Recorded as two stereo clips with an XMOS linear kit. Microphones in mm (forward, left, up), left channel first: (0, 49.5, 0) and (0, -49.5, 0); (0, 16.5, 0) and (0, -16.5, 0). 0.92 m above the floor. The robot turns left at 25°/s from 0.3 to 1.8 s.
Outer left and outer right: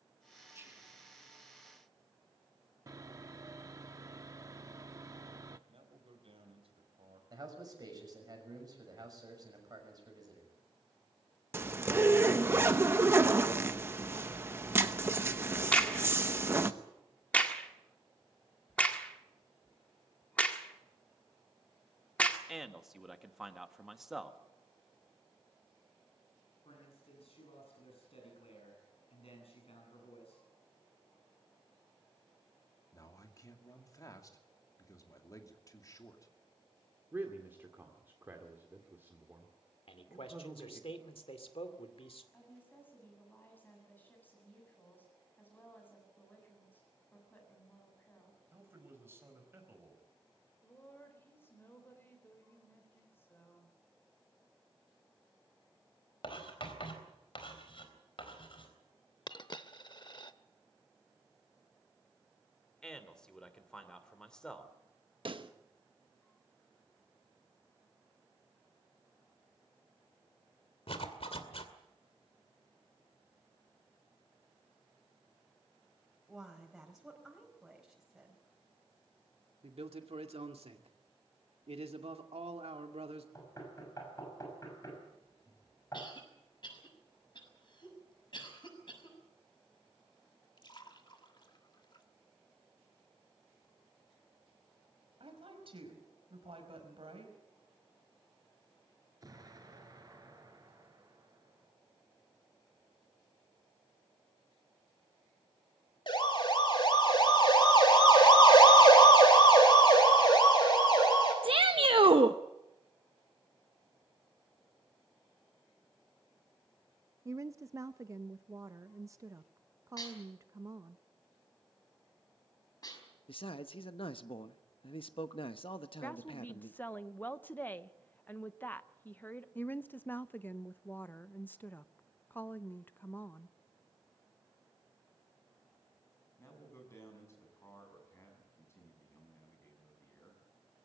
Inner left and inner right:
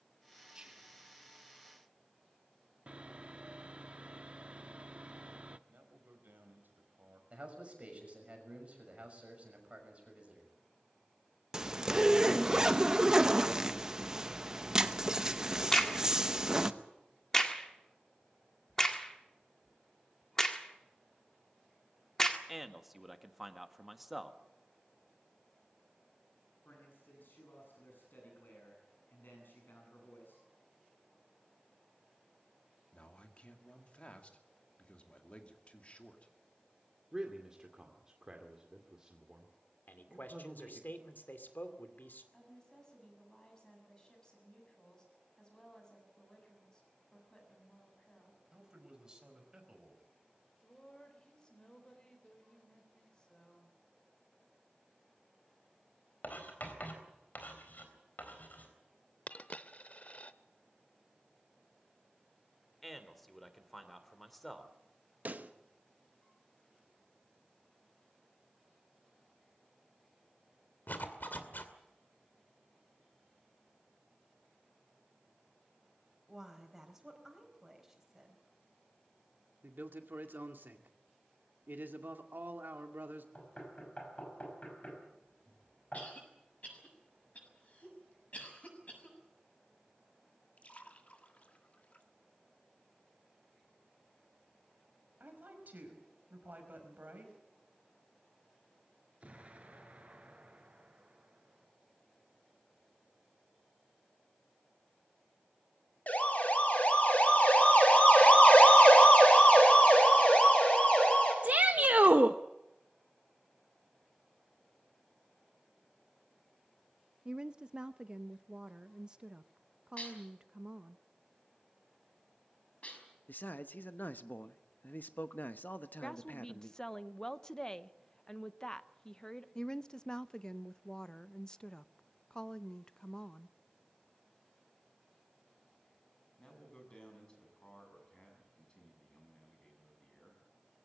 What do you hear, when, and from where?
0.5 s whispering: 25° right (ahead or behind), 1.4 m; by 1.0 s 15° right (ahead or behind), 1.4 m
2.9 s sawing: 35° right (ahead or behind), 0.7 m
5.7 s a man speaking: 70° right (ahead or behind), 4 m
7.3 s a man speaking: 40° right (ahead or behind), 6.5 m
11.5 s a zipper: 25° right (ahead or behind), 0.9 m
15.7 s a crack: 15° left (ahead or behind), 1.9 m
22.5 s a man speaking: 5° right (ahead or behind), 1.6 m
26.6 s a man speaking: 75° left (ahead or behind), 7.5 m
32.9 s a man speaking: 35° left (ahead or behind), 2.5 m
37.1 s a man speaking: 20° right (ahead or behind), 2 m
39.9 s a man speaking: 70° left (ahead or behind), 2.5 m
42.3 s a woman speaking: 20° left (ahead or behind), 7.5 m
48.5 s a man speaking: 25° right (ahead or behind), 5 m
50.6 s a woman speaking: 20° left (ahead or behind), 4 m
56.2 s writing: 60° left (ahead or behind), 4 m
59.3 s a dropped coin: 45° left (ahead or behind), 0.8 m
62.8 s a man speaking: 5° left (ahead or behind), 2.5 m
65.2 s a pop: 55° right (ahead or behind), 1.1 m
70.9 s a zipper: 70° left (ahead or behind), 2 m
76.3 s a woman speaking: 5° right (ahead or behind), 4.5 m
79.6 s a man speaking: 80° right, 2 m
83.3 s knocking: 35° left (ahead or behind), 5.5 m
85.9 s a cough: 50° left (ahead or behind), 6.5 m
90.6 s a splash: 50° left (ahead or behind), 1.8 m
95.2 s a woman speaking: 65° right (ahead or behind), 4.5 m
99.2 s an explosion: 40° right (ahead or behind), 3 m
106.1 s a siren: 50° left (ahead or behind), 3 m; by 111.3 s 45° left (ahead or behind), 6 m
111.4 s a shout: 60° right (ahead or behind), 0.8 m
117.2 s a woman speaking: 30° right (ahead or behind), 0.5 m
120.0 s dishes clattering: 40° left (ahead or behind), 4.5 m
123.3 s a man speaking: 60° left (ahead or behind), 0.9 m
126.0 s a woman speaking: 20° left (ahead or behind), 0.6 m
129.6 s a woman speaking: 20° left (ahead or behind), 0.5 m
136.4 s a man speaking: 25° left (ahead or behind), 6.5 m